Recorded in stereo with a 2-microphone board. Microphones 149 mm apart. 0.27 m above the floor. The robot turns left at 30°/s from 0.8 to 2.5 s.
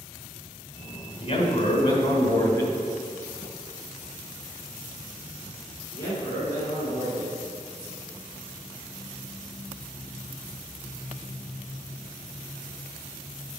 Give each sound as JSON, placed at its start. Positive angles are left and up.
{"t": 1.2, "sound": "a man speaking", "azimuth_deg": 70, "distance_m": 2.0}
{"t": 5.9, "sound": "a man speaking", "side_deg": 20, "distance_m": 2.5}